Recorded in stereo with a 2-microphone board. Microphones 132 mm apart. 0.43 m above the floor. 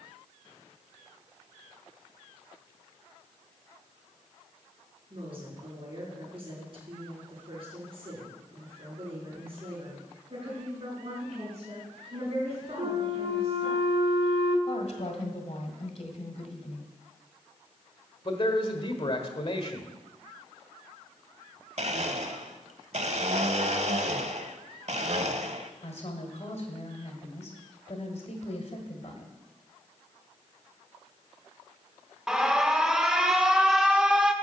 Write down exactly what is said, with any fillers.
Moses, a lawyer and representing to be one of the first in the city and a firm believer in slavery. There could be but one answer, and the very thought of it made him stop. Large brought him the water and gave him good evening. But there is a deeper explanation. I saw no cause for their unhappiness, but I was deeply affected by it.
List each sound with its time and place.
5.1 s a woman speaking: 45° right (ahead or behind), 4.5 m
10.3 s a woman speaking: 50° right (ahead or behind), 5.5 m
12.8 s a flute: 45° right (ahead or behind), 1.1 m
14.7 s a woman speaking: 60° left (ahead or behind), 1.7 m
18.2 s a man speaking: 45° left (ahead or behind), 1.4 m
21.8 s a blender: 60° right (ahead or behind), 0.8 m
25.8 s a woman speaking: 55° left (ahead or behind), 1.8 m
32.3 s an alarm: 5° right (ahead or behind), 0.8 m